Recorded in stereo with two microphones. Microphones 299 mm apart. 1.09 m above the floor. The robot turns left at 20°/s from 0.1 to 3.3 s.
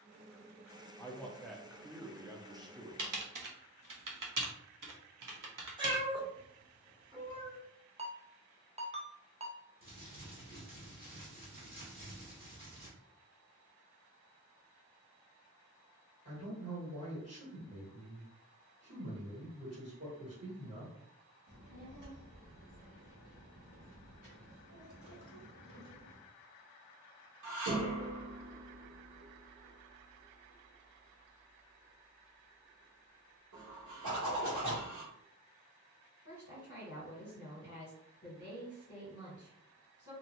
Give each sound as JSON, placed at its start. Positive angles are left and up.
{"t": 1.0, "sound": "a man speaking", "azimuth_deg": 10, "distance_m": 0.6}
{"t": 3.0, "sound": "typing on a keyboard", "side_deg": -75, "distance_m": 0.7}
{"t": 5.8, "sound": "a cat meowing", "side_deg": -15, "distance_m": 1.1}
{"t": 8.0, "sound": "a ringtone", "side_deg": -20, "distance_m": 0.5}
{"t": 9.8, "sound": "crumpling", "side_deg": -30, "distance_m": 1.2}
{"t": 16.2, "sound": "a man speaking", "side_deg": -50, "distance_m": 1.6}
{"t": 21.5, "sound": "a child speaking", "side_deg": -80, "distance_m": 1.3}
{"t": 27.4, "sound": "dishes clattering", "side_deg": -70, "distance_m": 1.0}
{"t": 34.0, "sound": "a zipper", "side_deg": -70, "distance_m": 1.5}
{"t": 36.2, "sound": "a woman speaking", "side_deg": 45, "distance_m": 1.0}